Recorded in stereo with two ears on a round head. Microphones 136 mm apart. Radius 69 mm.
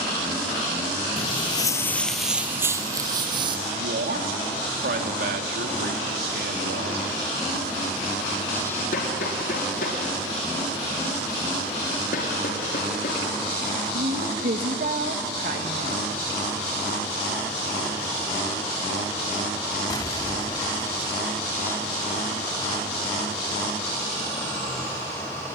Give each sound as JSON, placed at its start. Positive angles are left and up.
{"t": 1.2, "sound": "footsteps", "side_deg": 40, "distance_m": 1.9}
{"t": 3.7, "sound": "a man speaking", "side_deg": -70, "distance_m": 2.5}
{"t": 8.9, "sound": "hammering", "side_deg": 60, "distance_m": 6.0}
{"t": 13.9, "sound": "a woman speaking", "side_deg": -55, "distance_m": 2.5}
{"t": 19.9, "sound": "an explosion", "side_deg": 25, "distance_m": 1.6}